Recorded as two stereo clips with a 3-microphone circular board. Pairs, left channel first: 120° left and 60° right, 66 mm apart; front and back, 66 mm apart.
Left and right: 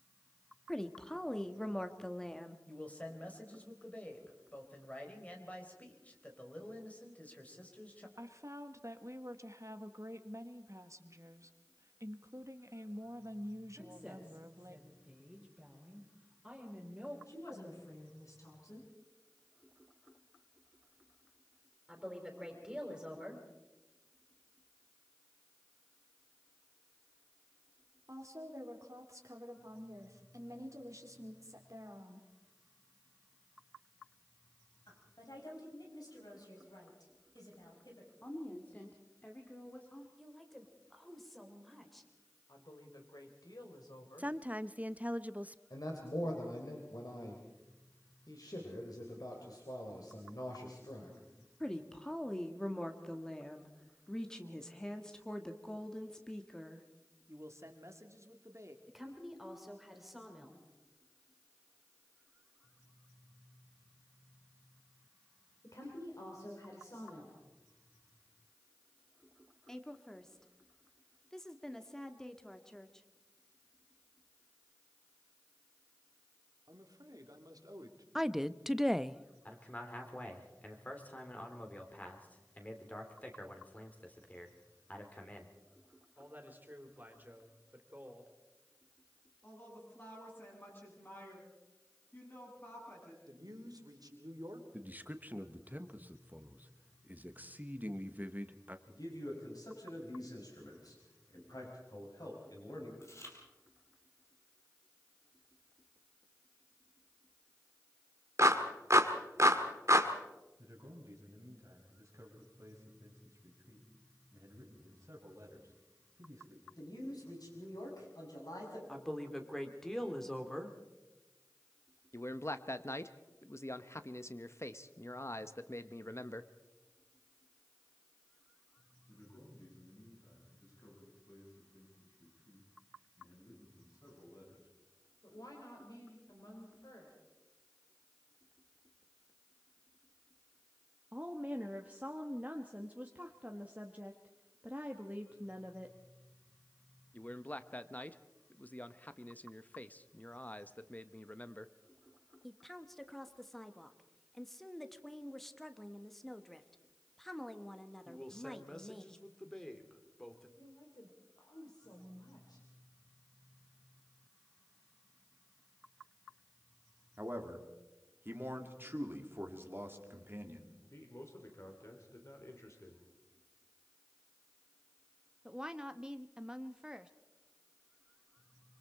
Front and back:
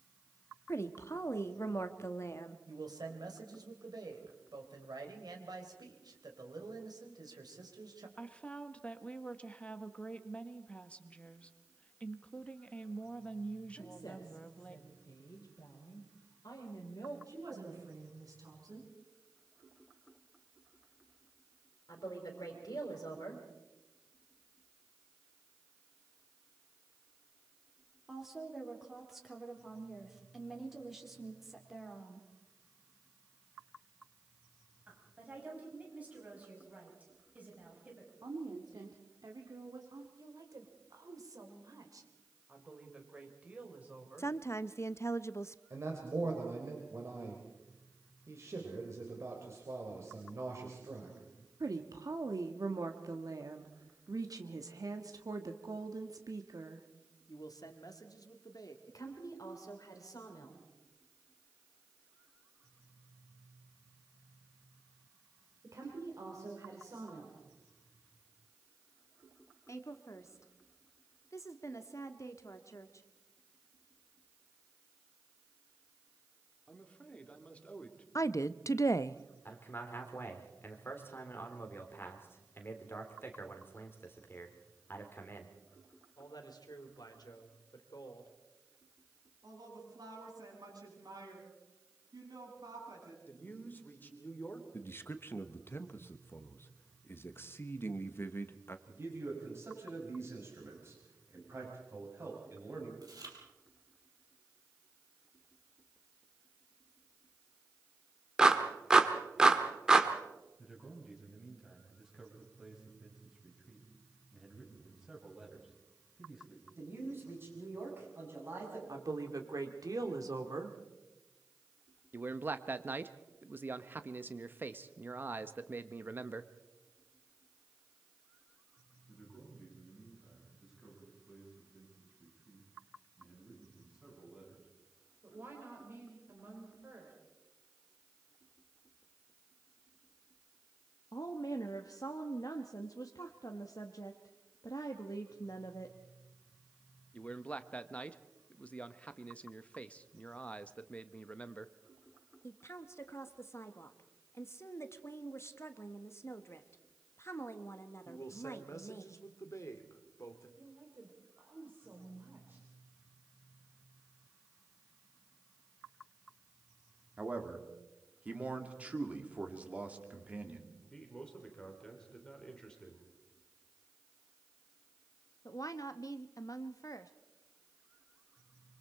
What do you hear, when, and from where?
0.7 s a woman speaking: 40° left, 1.4 m
2.7 s a man speaking: 170° right, 3 m
8.2 s a woman speaking: 65° right, 1.4 m
13.8 s a woman speaking: 30° left, 3.5 m
17.3 s a woman speaking: 155° left, 8 m
21.9 s a woman speaking: 25° left, 4.5 m
28.1 s a woman speaking: 95° right, 2.5 m
34.9 s a woman speaking: 115° left, 6 m
38.2 s a woman speaking: 175° right, 2.0 m
40.2 s a woman speaking: 150° right, 3 m
42.5 s a woman speaking: 110° left, 3.5 m
44.2 s a woman speaking: 5° right, 0.7 m
45.7 s a man speaking: 135° left, 3 m
51.6 s a woman speaking: 160° right, 1.4 m
57.3 s a man speaking: 20° right, 1.7 m
58.9 s a woman speaking: 25° left, 3 m
65.6 s a woman speaking: 150° left, 4 m
69.7 s a woman speaking: 40° left, 1.6 m
76.7 s a man speaking: 70° right, 2.5 m
78.2 s a woman speaking: 25° left, 0.6 m
79.5 s a man speaking: 55° left, 3 m
86.2 s a man speaking: straight ahead, 3.5 m
89.4 s a woman speaking: 175° left, 9.5 m
93.3 s a man speaking: 60° right, 3 m
94.7 s a man speaking: 20° right, 1.2 m
98.9 s a man speaking: 130° left, 6 m
103.0 s chewing: 160° left, 4 m
108.4 s a clap: 100° right, 1.5 m
110.6 s a man speaking: 95° right, 4 m
116.8 s a man speaking: 125° left, 7 m
118.9 s a woman speaking: 155° right, 2.5 m
122.1 s a man speaking: 135° left, 0.9 m
129.1 s a man speaking: 105° left, 9 m
135.2 s a woman speaking: 130° left, 4.5 m
141.1 s a woman speaking: 5° left, 1.1 m
147.1 s a man speaking: 60° left, 0.8 m
152.4 s a woman speaking: 35° left, 1.3 m
158.1 s a man speaking: 40° left, 2 m
160.6 s a woman speaking: 120° left, 2.5 m
167.2 s a man speaking: 115° right, 2 m
170.8 s a man speaking: 80° left, 3 m
175.4 s a woman speaking: 15° left, 0.8 m